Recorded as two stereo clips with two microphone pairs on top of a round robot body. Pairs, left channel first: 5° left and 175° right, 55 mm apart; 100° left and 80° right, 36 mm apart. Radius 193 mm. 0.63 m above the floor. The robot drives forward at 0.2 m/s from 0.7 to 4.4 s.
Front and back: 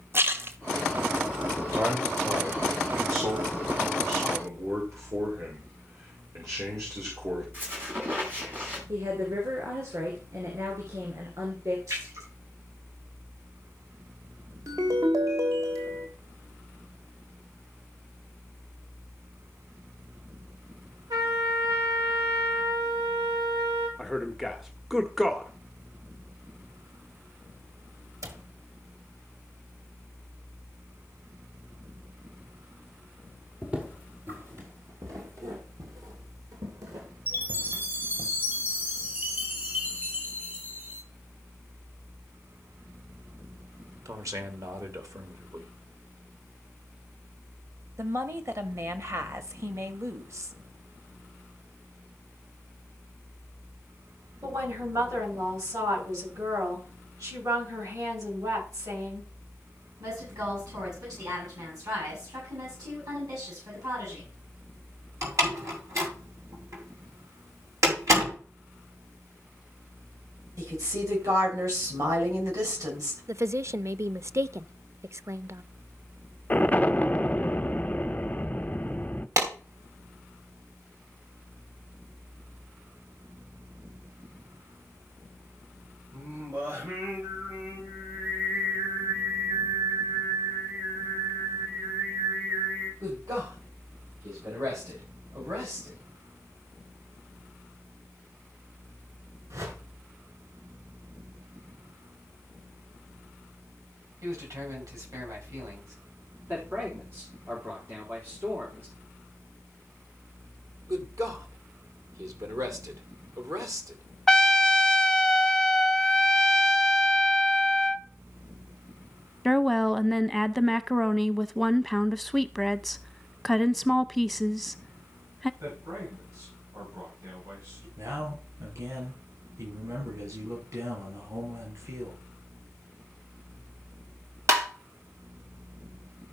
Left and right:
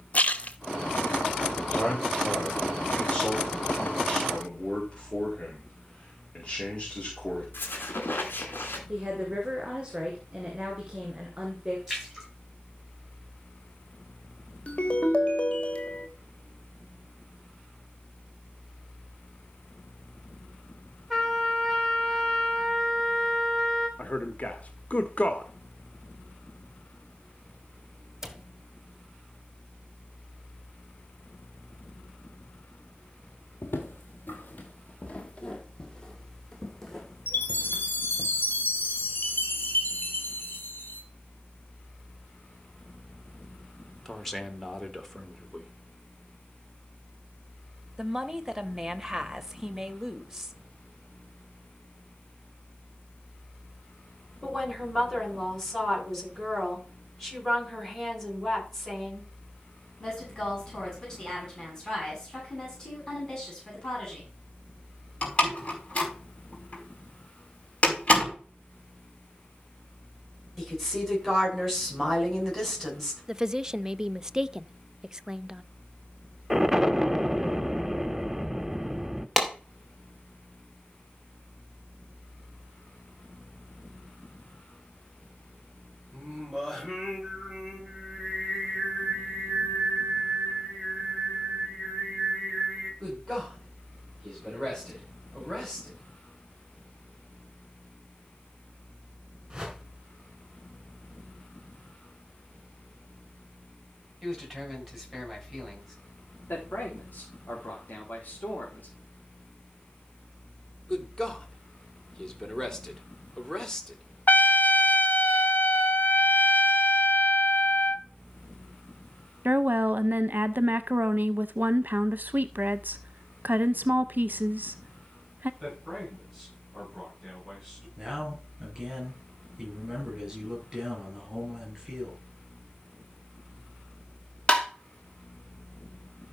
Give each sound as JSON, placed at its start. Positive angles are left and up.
{"t": 0.1, "sound": "a splash", "azimuth_deg": 140, "distance_m": 1.1}
{"t": 1.6, "sound": "a man speaking", "azimuth_deg": 165, "distance_m": 4.5}
{"t": 7.5, "sound": "a squeak", "azimuth_deg": 125, "distance_m": 2.5}
{"t": 8.9, "sound": "a woman speaking", "azimuth_deg": -145, "distance_m": 3.0}
{"t": 11.9, "sound": "a splash", "azimuth_deg": -165, "distance_m": 9.0}
{"t": 14.7, "sound": "a ringtone", "azimuth_deg": 155, "distance_m": 1.3}
{"t": 21.1, "sound": "a trumpet", "azimuth_deg": -170, "distance_m": 1.9}
{"t": 24.0, "sound": "a man speaking", "azimuth_deg": 100, "distance_m": 1.4}
{"t": 28.2, "sound": "a cupboard door", "azimuth_deg": -160, "distance_m": 1.4}
{"t": 33.6, "sound": "footsteps", "azimuth_deg": 110, "distance_m": 1.3}
{"t": 37.3, "sound": "a chime", "azimuth_deg": 120, "distance_m": 1.8}
{"t": 44.0, "sound": "a man speaking", "azimuth_deg": 180, "distance_m": 2.5}
{"t": 48.0, "sound": "a woman speaking", "azimuth_deg": -160, "distance_m": 1.8}
{"t": 54.4, "sound": "a woman speaking", "azimuth_deg": -175, "distance_m": 9.5}
{"t": 60.0, "sound": "a woman speaking", "azimuth_deg": 175, "distance_m": 8.0}
{"t": 65.2, "sound": "a door slam", "azimuth_deg": 155, "distance_m": 5.5}
{"t": 70.6, "sound": "a woman speaking", "azimuth_deg": -175, "distance_m": 6.5}
{"t": 73.3, "sound": "a woman speaking", "azimuth_deg": -160, "distance_m": 0.7}
{"t": 76.5, "sound": "an explosion", "azimuth_deg": 15, "distance_m": 1.1}
{"t": 79.4, "sound": "a clap", "azimuth_deg": -165, "distance_m": 3.0}
{"t": 86.1, "sound": "singing", "azimuth_deg": -175, "distance_m": 8.5}
{"t": 93.0, "sound": "a man speaking", "azimuth_deg": 180, "distance_m": 6.5}
{"t": 99.5, "sound": "a whoosh", "azimuth_deg": -150, "distance_m": 3.5}
{"t": 104.2, "sound": "a man speaking", "azimuth_deg": -170, "distance_m": 7.0}
{"t": 106.5, "sound": "a man speaking", "azimuth_deg": 135, "distance_m": 3.5}
{"t": 110.9, "sound": "a man speaking", "azimuth_deg": 170, "distance_m": 3.0}
{"t": 114.3, "sound": "a trumpet", "azimuth_deg": 80, "distance_m": 0.8}
{"t": 119.5, "sound": "a woman speaking", "azimuth_deg": -85, "distance_m": 0.7}
{"t": 125.6, "sound": "a man speaking", "azimuth_deg": -170, "distance_m": 7.5}
{"t": 128.0, "sound": "a man speaking", "azimuth_deg": -150, "distance_m": 7.0}
{"t": 134.5, "sound": "tapping", "azimuth_deg": 160, "distance_m": 2.5}